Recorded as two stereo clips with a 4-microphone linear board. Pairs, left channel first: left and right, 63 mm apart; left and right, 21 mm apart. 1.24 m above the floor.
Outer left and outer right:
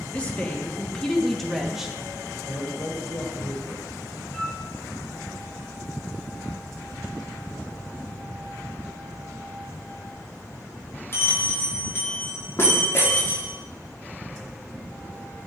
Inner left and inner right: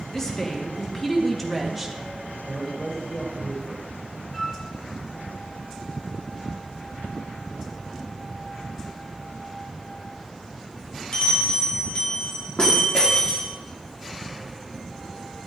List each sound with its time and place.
0.1 s a woman speaking: 25° left (ahead or behind), 2.5 m; by 2.0 s 10° right (ahead or behind), 1.9 m
2.4 s a man speaking: 40° left (ahead or behind), 6.5 m
4.3 s a flute: 20° left (ahead or behind), 7.5 m
11.1 s a bell: 40° left (ahead or behind), 3 m